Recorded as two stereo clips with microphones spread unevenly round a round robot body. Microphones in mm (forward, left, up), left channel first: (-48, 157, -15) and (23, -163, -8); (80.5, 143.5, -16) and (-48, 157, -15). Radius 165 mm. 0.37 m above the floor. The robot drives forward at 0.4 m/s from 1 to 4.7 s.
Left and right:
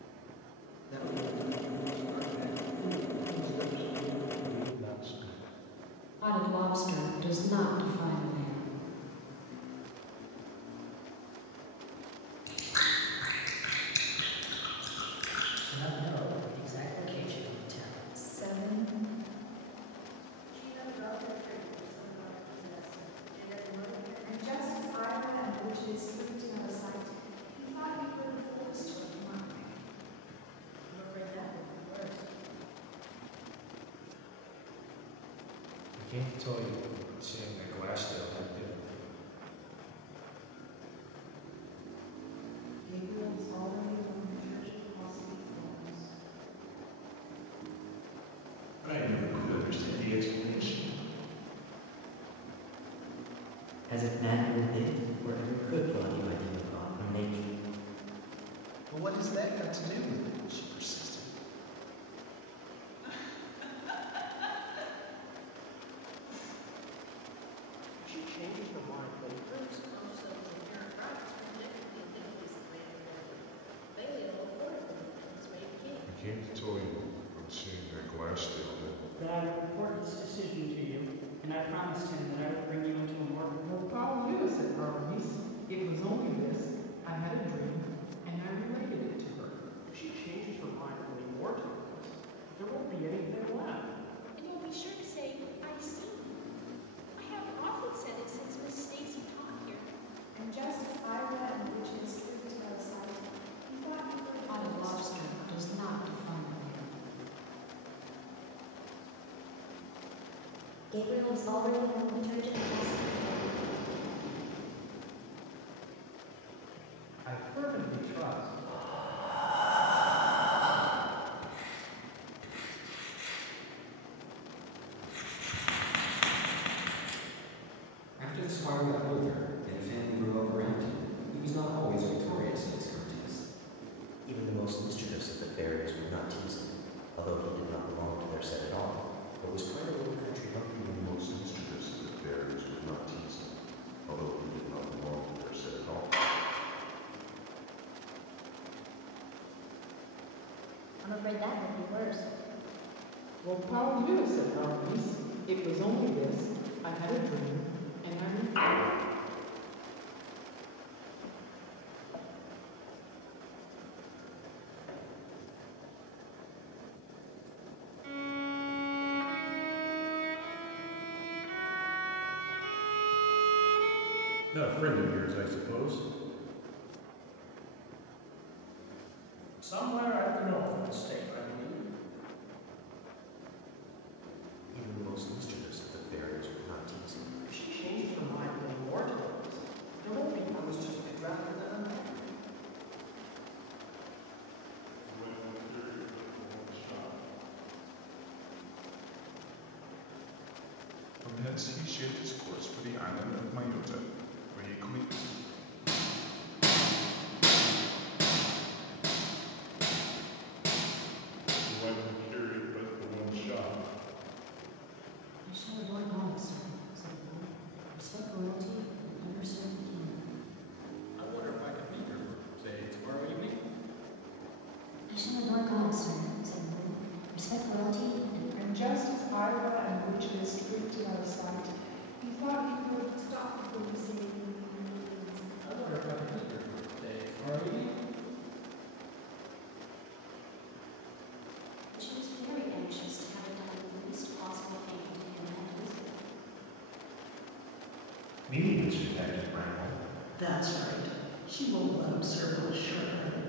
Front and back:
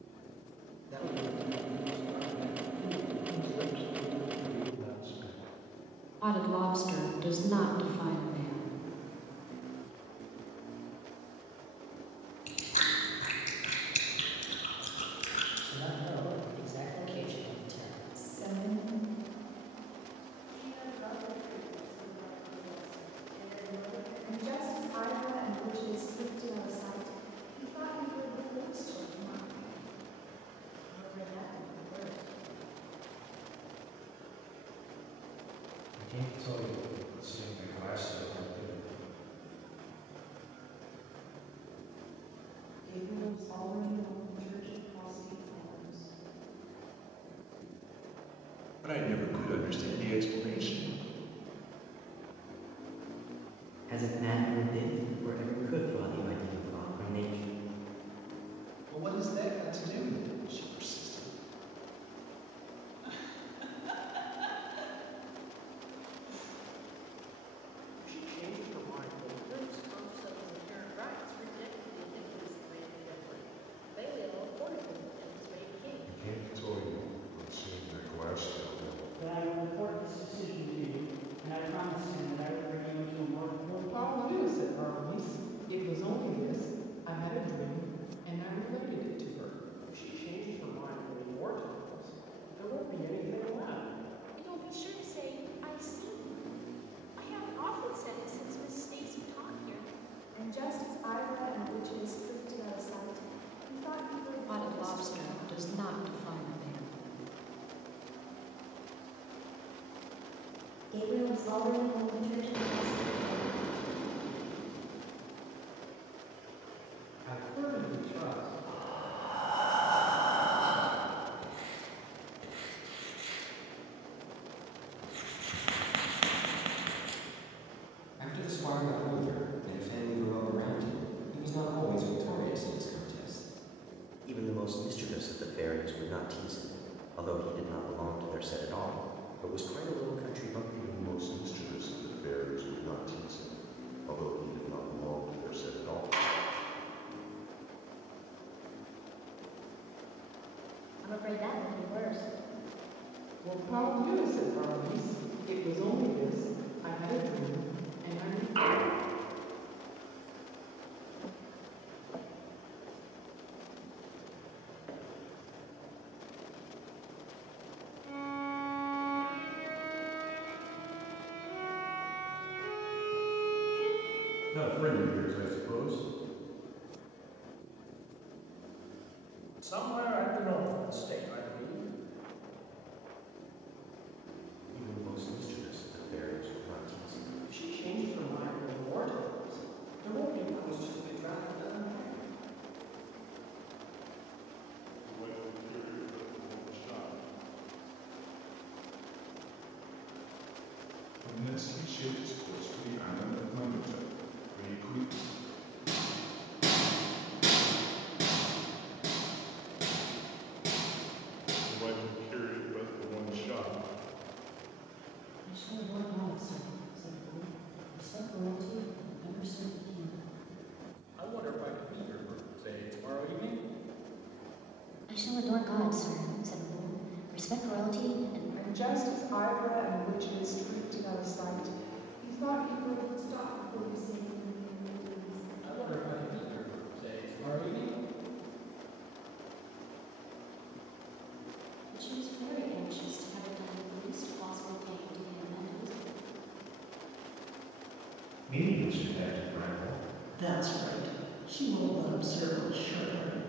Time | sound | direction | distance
0.9 | a man speaking | 125° left | 1.1 m
3.3 | a man speaking | 30° left | 0.9 m
6.2 | a woman speaking | 70° left | 1.6 m
12.5 | chewing | 20° left | 1.4 m
15.7 | a man speaking | 155° left | 2 m
18.1 | a woman speaking | straight behind | 1.6 m
20.5 | a woman speaking | 160° left | 3 m
24.2 | a woman speaking | 120° left | 1.7 m
30.9 | a woman speaking | 120° right | 1.5 m
36.0 | a man speaking | 140° right | 1.5 m
42.9 | a woman speaking | 55° left | 2.5 m
48.8 | a man speaking | 85° left | 2.5 m
53.9 | a man speaking | 130° left | 1.3 m
58.9 | a man speaking | straight behind | 1.4 m
63.0 | a giggle | 140° left | 1.5 m
68.0 | a woman speaking | 140° left | 0.8 m
69.5 | a woman speaking | 115° left | 1.2 m
76.1 | a man speaking | 10° left | 1.1 m
79.2 | a man speaking | 125° right | 1.0 m
83.7 | a woman speaking | 25° left | 1.3 m
89.9 | a woman speaking | 20° left | 1.1 m
94.4 | a woman speaking | 130° left | 1.0 m
100.3 | a woman speaking | 45° left | 1.5 m
104.5 | a woman speaking | 80° left | 1.5 m
110.9 | a woman speaking | 175° left | 1.1 m
112.5 | an explosion | 65° left | 0.5 m
117.2 | a man speaking | 155° right | 1.1 m
118.6 | breathing | 50° left | 2.5 m
121.4 | writing | 135° left | 1.1 m
128.2 | a man speaking | 45° left | 3 m
134.3 | a man speaking | 100° left | 1.0 m
140.7 | a man speaking | 30° left | 1.0 m
146.1 | dishes clattering | 160° left | 2.5 m
151.0 | a woman speaking | 135° right | 0.9 m
153.4 | a woman speaking | 160° left | 0.9 m
158.6 | a clunk | 130° left | 1.2 m
161.2 | footsteps | 65° left | 0.8 m
168.0 | a violin | 130° right | 0.7 m
174.5 | a man speaking | 15° right | 1.0 m
179.6 | a man speaking | 55° left | 1.9 m
184.7 | a man speaking | 140° right | 1.0 m
187.4 | a woman speaking | 155° left | 2.0 m
190.5 | a man speaking | straight behind | 2.5 m
195.1 | a man speaking | 35° left | 1.8 m
201.2 | a man speaking | 165° right | 1.3 m
205.1 | a rattle | 175° right | 1.6 m
211.7 | a man speaking | 75° left | 1.3 m
215.4 | a woman speaking | 150° right | 1.7 m
221.2 | a man speaking | 125° left | 1.3 m
225.1 | a woman speaking | 75° left | 1.8 m
228.6 | a woman speaking | 45° left | 1.9 m
233.2 | a woman speaking | 160° left | 1.3 m
235.6 | a man speaking | 30° left | 2 m
241.9 | a woman speaking | 125° left | 2.5 m
248.5 | a man speaking | 160° right | 1.8 m
250.3 | a woman speaking | 145° left | 2.5 m